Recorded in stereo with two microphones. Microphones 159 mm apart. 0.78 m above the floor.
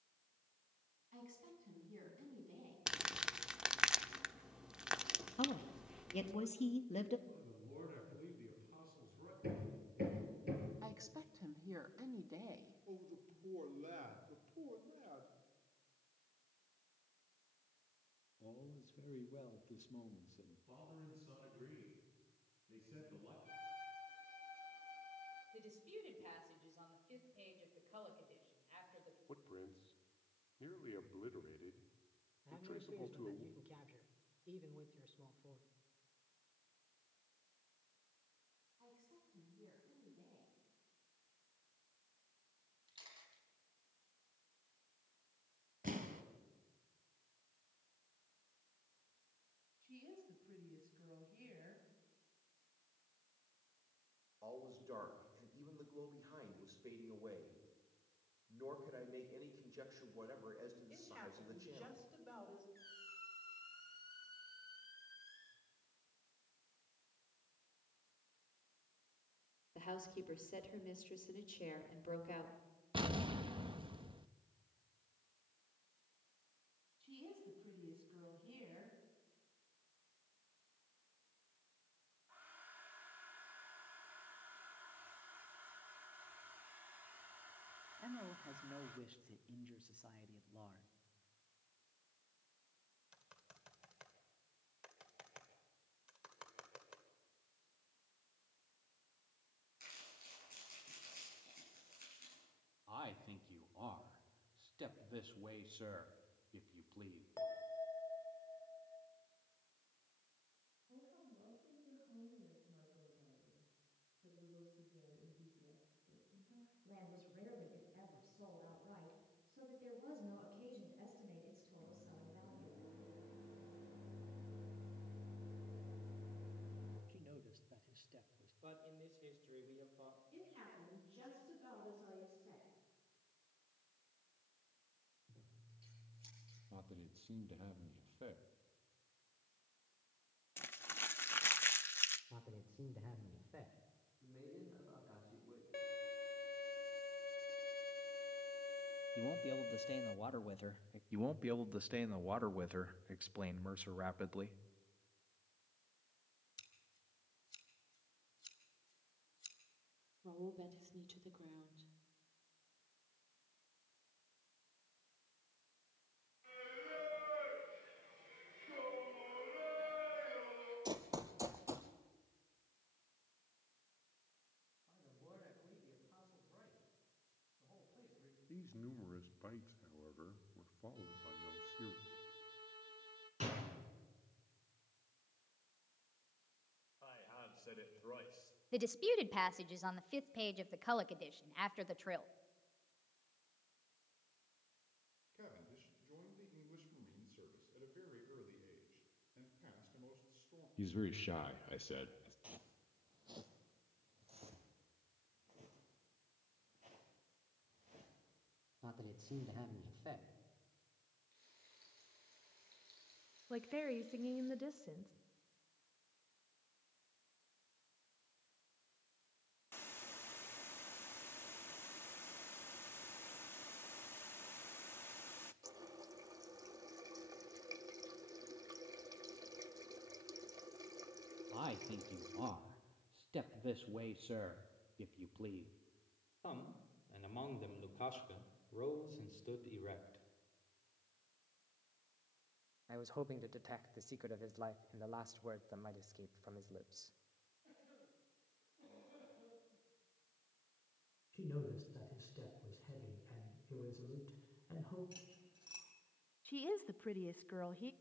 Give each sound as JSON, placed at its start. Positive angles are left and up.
{"t": 1.1, "sound": "a woman speaking", "side_deg": -55, "distance_m": 7.5}
{"t": 2.9, "sound": "crumpling", "side_deg": -5, "distance_m": 0.7}
{"t": 5.4, "sound": "a woman speaking", "side_deg": 45, "distance_m": 1.2}
{"t": 7.3, "sound": "a man speaking", "side_deg": -70, "distance_m": 7.0}
{"t": 9.4, "sound": "hammering", "side_deg": -85, "distance_m": 5.5}
{"t": 10.8, "sound": "a woman speaking", "side_deg": -20, "distance_m": 1.4}
{"t": 12.9, "sound": "a man speaking", "side_deg": -50, "distance_m": 2.5}
{"t": 18.4, "sound": "a man speaking", "side_deg": 50, "distance_m": 1.2}
{"t": 20.7, "sound": "a man speaking", "side_deg": -40, "distance_m": 9.5}
{"t": 23.4, "sound": "a violin", "side_deg": -55, "distance_m": 8.0}
{"t": 25.5, "sound": "a woman speaking", "side_deg": -45, "distance_m": 4.5}
{"t": 29.3, "sound": "a man speaking", "side_deg": 35, "distance_m": 1.5}
{"t": 32.5, "sound": "a man speaking", "side_deg": -10, "distance_m": 2.0}
{"t": 38.8, "sound": "a woman speaking", "side_deg": -35, "distance_m": 6.0}
{"t": 42.9, "sound": "a camera shutter", "side_deg": -30, "distance_m": 4.0}
{"t": 45.8, "sound": "an explosion", "side_deg": -60, "distance_m": 1.7}
{"t": 49.8, "sound": "a woman speaking", "side_deg": -65, "distance_m": 4.5}
{"t": 54.4, "sound": "a man speaking", "side_deg": -25, "distance_m": 3.5}
{"t": 60.9, "sound": "a woman speaking", "side_deg": -5, "distance_m": 5.0}
{"t": 62.8, "sound": "a squeak", "side_deg": -80, "distance_m": 3.5}
{"t": 69.8, "sound": "a woman speaking", "side_deg": 55, "distance_m": 1.8}
{"t": 72.9, "sound": "an explosion", "side_deg": -30, "distance_m": 0.7}
{"t": 77.0, "sound": "a woman speaking", "side_deg": -35, "distance_m": 5.5}
{"t": 82.3, "sound": "a hair dryer", "side_deg": -10, "distance_m": 1.5}
{"t": 88.0, "sound": "a man speaking", "side_deg": -10, "distance_m": 1.2}
{"t": 93.1, "sound": "typing on a keyboard", "side_deg": -5, "distance_m": 1.8}
{"t": 99.8, "sound": "crumpling", "side_deg": -75, "distance_m": 9.0}
{"t": 102.9, "sound": "a man speaking", "side_deg": -30, "distance_m": 1.5}
{"t": 107.4, "sound": "a bell", "side_deg": 20, "distance_m": 2.5}
{"t": 110.9, "sound": "a woman speaking", "side_deg": -70, "distance_m": 5.5}
{"t": 116.8, "sound": "a woman speaking", "side_deg": -70, "distance_m": 7.5}
{"t": 121.8, "sound": "a microwave", "side_deg": -85, "distance_m": 9.0}
{"t": 127.1, "sound": "a man speaking", "side_deg": -65, "distance_m": 1.3}
{"t": 128.6, "sound": "a man speaking", "side_deg": -50, "distance_m": 3.0}
{"t": 130.3, "sound": "a woman speaking", "side_deg": -40, "distance_m": 9.0}
{"t": 135.3, "sound": "scissors", "side_deg": -35, "distance_m": 7.5}
{"t": 136.7, "sound": "a man speaking", "side_deg": -40, "distance_m": 1.1}
{"t": 140.6, "sound": "crumpling", "side_deg": 15, "distance_m": 0.5}
{"t": 142.3, "sound": "a man speaking", "side_deg": -10, "distance_m": 2.0}
{"t": 144.2, "sound": "a man speaking", "side_deg": -20, "distance_m": 8.0}
{"t": 145.7, "sound": "a violin", "side_deg": 75, "distance_m": 0.5}
{"t": 149.2, "sound": "a man speaking", "side_deg": 40, "distance_m": 0.6}
{"t": 151.1, "sound": "a man speaking", "side_deg": -10, "distance_m": 0.6}
{"t": 156.6, "sound": "scissors", "side_deg": 30, "distance_m": 2.0}
{"t": 160.2, "sound": "a woman speaking", "side_deg": -40, "distance_m": 1.6}
{"t": 166.4, "sound": "singing", "side_deg": -60, "distance_m": 6.5}
{"t": 170.8, "sound": "running footsteps", "side_deg": -25, "distance_m": 1.1}
{"t": 174.9, "sound": "a man speaking", "side_deg": -20, "distance_m": 5.5}
{"t": 178.5, "sound": "a man speaking", "side_deg": 15, "distance_m": 1.0}
{"t": 180.9, "sound": "a violin", "side_deg": -30, "distance_m": 0.9}
{"t": 183.4, "sound": "a door slam", "side_deg": -45, "distance_m": 6.0}
{"t": 187.0, "sound": "a man speaking", "side_deg": 25, "distance_m": 3.0}
{"t": 188.7, "sound": "a woman speaking", "side_deg": 0, "distance_m": 0.6}
{"t": 195.3, "sound": "a man speaking", "side_deg": -65, "distance_m": 2.5}
{"t": 200.8, "sound": "a man speaking", "side_deg": 40, "distance_m": 0.6}
{"t": 202.4, "sound": "footsteps", "side_deg": -5, "distance_m": 1.0}
{"t": 208.8, "sound": "a man speaking", "side_deg": -30, "distance_m": 2.0}
{"t": 211.3, "sound": "frying", "side_deg": -75, "distance_m": 8.5}
{"t": 213.5, "sound": "a woman speaking", "side_deg": -5, "distance_m": 0.7}
{"t": 219.7, "sound": "a hiss", "side_deg": 15, "distance_m": 0.6}
{"t": 225.6, "sound": "a running tap", "side_deg": -20, "distance_m": 0.6}
{"t": 231.5, "sound": "a man speaking", "side_deg": -35, "distance_m": 0.7}
{"t": 236.4, "sound": "a man speaking", "side_deg": 50, "distance_m": 2.5}
{"t": 242.9, "sound": "a man speaking", "side_deg": -25, "distance_m": 0.6}
{"t": 247.6, "sound": "a cough", "side_deg": -60, "distance_m": 7.0}
{"t": 251.3, "sound": "a man speaking", "side_deg": 20, "distance_m": 3.0}
{"t": 255.1, "sound": "cutlery clinking", "side_deg": -30, "distance_m": 3.5}
{"t": 256.4, "sound": "a woman speaking", "side_deg": 10, "distance_m": 0.6}